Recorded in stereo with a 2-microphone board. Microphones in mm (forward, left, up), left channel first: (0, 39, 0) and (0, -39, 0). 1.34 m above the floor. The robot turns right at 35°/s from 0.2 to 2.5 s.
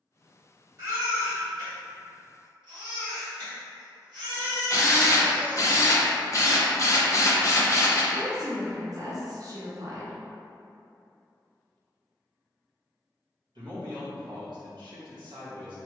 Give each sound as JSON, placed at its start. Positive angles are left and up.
{"t": 0.8, "sound": "a baby crying", "azimuth_deg": -140, "distance_m": 1.6}
{"t": 4.7, "sound": "a drill", "side_deg": 40, "distance_m": 0.6}
{"t": 8.1, "sound": "a woman speaking", "side_deg": -55, "distance_m": 0.6}
{"t": 13.6, "sound": "a man speaking", "side_deg": -80, "distance_m": 1.2}